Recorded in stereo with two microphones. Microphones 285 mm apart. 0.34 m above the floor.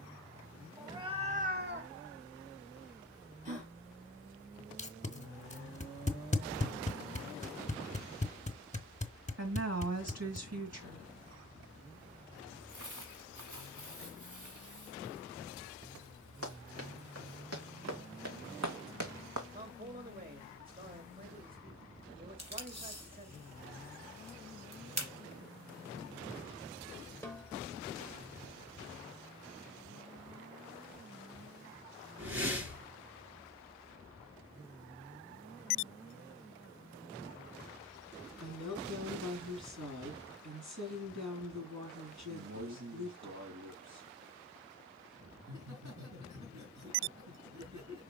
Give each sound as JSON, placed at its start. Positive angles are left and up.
{"t": 0.8, "sound": "a cat meowing", "side_deg": -10, "distance_m": 1.1}
{"t": 3.5, "sound": "a gasp", "side_deg": -25, "distance_m": 3.5}
{"t": 4.8, "sound": "tape being pulled", "side_deg": 25, "distance_m": 1.1}
{"t": 9.4, "sound": "a woman speaking", "side_deg": -55, "distance_m": 2.5}
{"t": 12.7, "sound": "footsteps", "side_deg": -80, "distance_m": 1.9}
{"t": 16.4, "sound": "running footsteps", "side_deg": -50, "distance_m": 4.5}
{"t": 19.5, "sound": "a man speaking", "side_deg": -30, "distance_m": 1.3}
{"t": 22.4, "sound": "tape being pulled", "side_deg": -60, "distance_m": 3.0}
{"t": 27.2, "sound": "a snare drum", "side_deg": 10, "distance_m": 1.3}
{"t": 32.2, "sound": "a whoosh", "side_deg": -50, "distance_m": 5.5}
{"t": 38.4, "sound": "a woman speaking", "side_deg": -70, "distance_m": 3.0}
{"t": 42.3, "sound": "a man speaking", "side_deg": -55, "distance_m": 4.0}
{"t": 45.4, "sound": "laughter", "side_deg": -70, "distance_m": 5.0}